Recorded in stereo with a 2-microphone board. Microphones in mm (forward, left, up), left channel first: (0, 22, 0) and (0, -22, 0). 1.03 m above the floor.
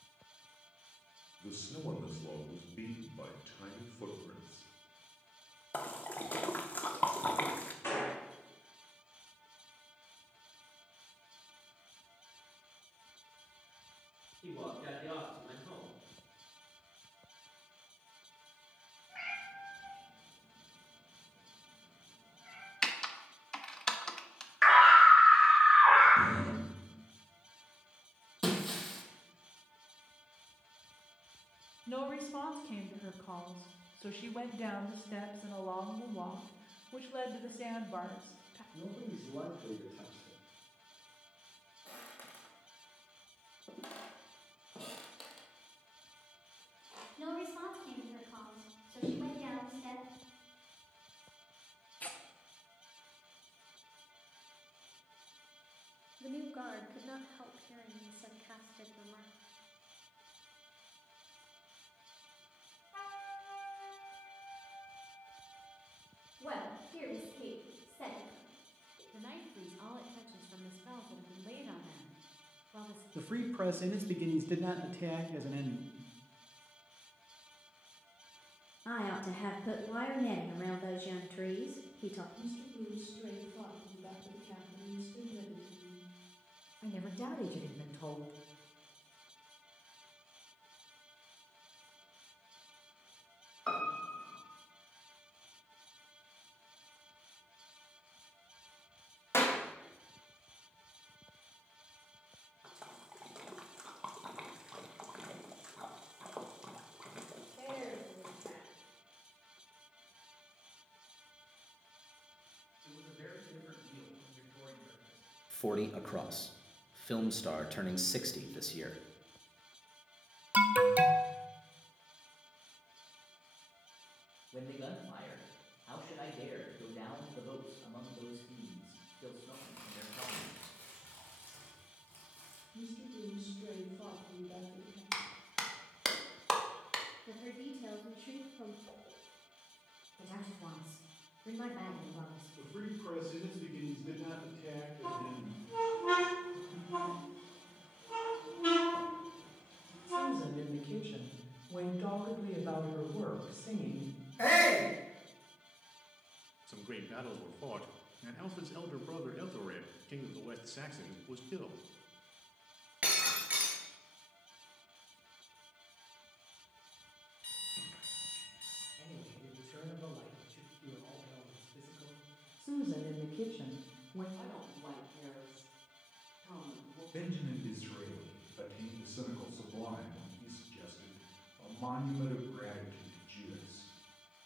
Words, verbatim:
The snow on this log was beaten by tiny footprints. He walked Daddy off to my home. No response came to her calls, so she went down the steps and along the walk, which led to the sandbars. Nobody's likely to touch it. No response came to her calls, so she went down the steps. The new guard could not help hearing the sarcastic remark. Well, here is Kate, second. The knife frees all it touches from the spells that have been laid on them. While this the Free Press in its beginnings did not attack as an enemy. I ought to have put wire netting around those young trees, he taught me. Mister Blue's stray flock from back of the captain stood ready to me. I never doubted you had been told. forty across. Film star turning sixty this year. When the gun fired, how should I dare to go down to the boats among those fiends, still smoking in their coffins? Mister Bloom's stray thoughtfully back to the captain. But her details retreat from the Dutch ones. Bring my bag and gloves. The Free Press in its beginnings did not attack as an enemy. Susan in the kitchen went doggedly about her work, singing, "Hey!" Some great battles were fought, and Alfred's elder brother Ethelred, king of the West Saxons, was killed. Anyway, the return of the light should cure all ailments physical. Susan in the kitchen went, I don't like Paris. Tom. Benjamin Disraeli attained the cynical sublime when he suggested a monument of gratitude to Judas.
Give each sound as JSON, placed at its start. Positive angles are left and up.
{"t": 1.4, "sound": "a man speaking", "side_deg": 60, "distance_m": 1.3}
{"t": 5.7, "sound": "a splash", "side_deg": 45, "distance_m": 0.7}
{"t": 7.8, "sound": "a gunshot", "side_deg": 70, "distance_m": 2.5}
{"t": 14.4, "sound": "a man speaking", "side_deg": 5, "distance_m": 4.0}
{"t": 19.1, "sound": "a cat meowing", "side_deg": 10, "distance_m": 2.0}
{"t": 22.8, "sound": "typing on a keyboard", "side_deg": 15, "distance_m": 0.6}
{"t": 24.6, "sound": "a scream", "side_deg": 0, "distance_m": 2.5}
{"t": 28.4, "sound": "breaking glass", "side_deg": 5, "distance_m": 1.3}
{"t": 31.9, "sound": "a woman speaking", "side_deg": 35, "distance_m": 0.9}
{"t": 38.7, "sound": "a man speaking", "side_deg": 10, "distance_m": 1.3}
{"t": 41.9, "sound": "footsteps", "side_deg": 55, "distance_m": 2.0}
{"t": 47.2, "sound": "a woman speaking", "side_deg": -25, "distance_m": 3.5}
{"t": 49.0, "sound": "a thud", "side_deg": 70, "distance_m": 1.8}
{"t": 52.0, "sound": "tearing paper", "side_deg": 35, "distance_m": 0.7}
{"t": 56.2, "sound": "a woman speaking", "side_deg": -30, "distance_m": 0.8}
{"t": 62.9, "sound": "a flute", "side_deg": 45, "distance_m": 0.6}
{"t": 66.4, "sound": "a woman speaking", "side_deg": 35, "distance_m": 2.5}
{"t": 69.1, "sound": "a woman speaking", "side_deg": -50, "distance_m": 1.1}
{"t": 73.2, "sound": "a man speaking", "side_deg": -60, "distance_m": 0.6}
{"t": 78.8, "sound": "a woman speaking", "side_deg": 50, "distance_m": 0.7}
{"t": 82.4, "sound": "a woman speaking", "side_deg": 60, "distance_m": 3.0}
{"t": 86.8, "sound": "a woman speaking", "side_deg": 60, "distance_m": 1.0}
{"t": 93.7, "sound": "a piano", "side_deg": 15, "distance_m": 1.1}
{"t": 99.3, "sound": "a clap", "side_deg": 75, "distance_m": 1.0}
{"t": 102.6, "sound": "a splash", "side_deg": -15, "distance_m": 0.7}
{"t": 107.5, "sound": "a woman speaking", "side_deg": 15, "distance_m": 3.5}
{"t": 112.8, "sound": "a man speaking", "side_deg": 35, "distance_m": 4.5}
{"t": 115.5, "sound": "a man speaking", "side_deg": 10, "distance_m": 0.6}
{"t": 120.5, "sound": "an alarm", "side_deg": -40, "distance_m": 0.5}
{"t": 124.5, "sound": "a man speaking", "side_deg": 60, "distance_m": 1.2}
{"t": 129.5, "sound": "a crack", "side_deg": 50, "distance_m": 1.9}
{"t": 132.7, "sound": "a woman speaking", "side_deg": -5, "distance_m": 1.7}
{"t": 135.1, "sound": "a clap", "side_deg": 10, "distance_m": 1.0}
{"t": 137.3, "sound": "a woman speaking", "side_deg": 35, "distance_m": 1.3}
{"t": 138.9, "sound": "a whoosh", "side_deg": 0, "distance_m": 1.6}
{"t": 140.2, "sound": "a woman speaking", "side_deg": 65, "distance_m": 1.7}
{"t": 142.6, "sound": "a man speaking", "side_deg": 55, "distance_m": 3.0}
{"t": 145.0, "sound": "a squeak", "side_deg": 35, "distance_m": 2.0}
{"t": 150.1, "sound": "a woman speaking", "side_deg": 55, "distance_m": 2.5}
{"t": 154.4, "sound": "a shout", "side_deg": 55, "distance_m": 1.6}
{"t": 156.7, "sound": "a man speaking", "side_deg": 0, "distance_m": 0.8}
{"t": 163.0, "sound": "breaking glass", "side_deg": -30, "distance_m": 2.5}
{"t": 167.4, "sound": "an alarm clock", "side_deg": 30, "distance_m": 2.5}
{"t": 169.0, "sound": "a man speaking", "side_deg": 75, "distance_m": 2.0}
{"t": 172.6, "sound": "a woman speaking", "side_deg": 35, "distance_m": 0.9}
{"t": 174.4, "sound": "a woman speaking", "side_deg": 10, "distance_m": 1.3}
{"t": 177.1, "sound": "a man speaking", "side_deg": 55, "distance_m": 1.8}